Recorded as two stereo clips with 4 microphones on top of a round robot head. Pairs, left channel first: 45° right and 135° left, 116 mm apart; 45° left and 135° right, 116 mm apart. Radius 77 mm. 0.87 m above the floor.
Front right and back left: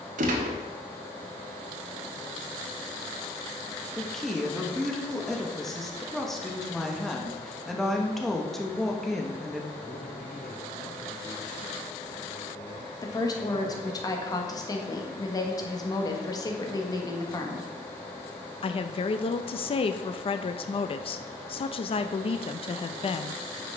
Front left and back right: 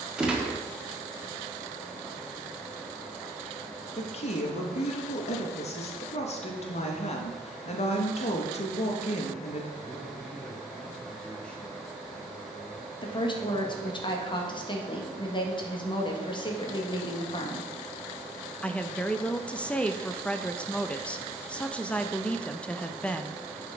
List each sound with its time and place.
0.2 s a gunshot: 140° left, 1.2 m
4.0 s a woman speaking: 40° left, 1.2 m
9.8 s a man speaking: 35° right, 2 m
13.0 s a woman speaking: 5° left, 1.6 m
18.6 s a woman speaking: 35° right, 0.5 m